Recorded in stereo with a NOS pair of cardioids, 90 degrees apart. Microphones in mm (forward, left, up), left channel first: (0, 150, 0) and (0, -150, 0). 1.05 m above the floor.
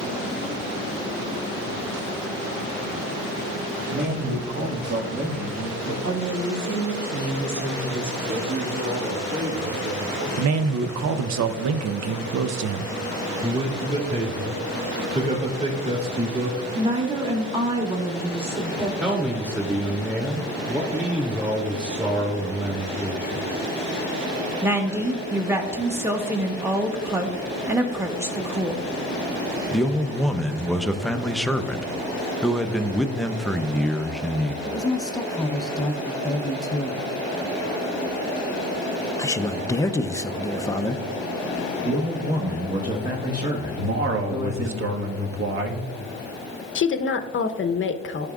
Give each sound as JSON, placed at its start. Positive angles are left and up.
{"t": 3.9, "sound": "a man speaking", "azimuth_deg": -50, "distance_m": 1.7}
{"t": 6.0, "sound": "a woman speaking", "azimuth_deg": -45, "distance_m": 3.0}
{"t": 8.2, "sound": "a man speaking", "azimuth_deg": -40, "distance_m": 1.5}
{"t": 10.4, "sound": "a man speaking", "azimuth_deg": -65, "distance_m": 0.7}
{"t": 13.4, "sound": "a man speaking", "azimuth_deg": -20, "distance_m": 2.0}
{"t": 16.8, "sound": "a woman speaking", "azimuth_deg": -20, "distance_m": 2.0}
{"t": 19.0, "sound": "a man speaking", "azimuth_deg": -5, "distance_m": 2.5}
{"t": 24.6, "sound": "a woman speaking", "azimuth_deg": -10, "distance_m": 1.4}
{"t": 29.7, "sound": "a man speaking", "azimuth_deg": 0, "distance_m": 0.5}
{"t": 34.6, "sound": "a woman speaking", "azimuth_deg": 10, "distance_m": 0.7}
{"t": 39.2, "sound": "a man speaking", "azimuth_deg": 10, "distance_m": 0.5}
{"t": 41.8, "sound": "a man speaking", "azimuth_deg": -15, "distance_m": 1.1}
{"t": 43.8, "sound": "a man speaking", "azimuth_deg": -45, "distance_m": 1.5}
{"t": 46.8, "sound": "a woman speaking", "azimuth_deg": 45, "distance_m": 0.8}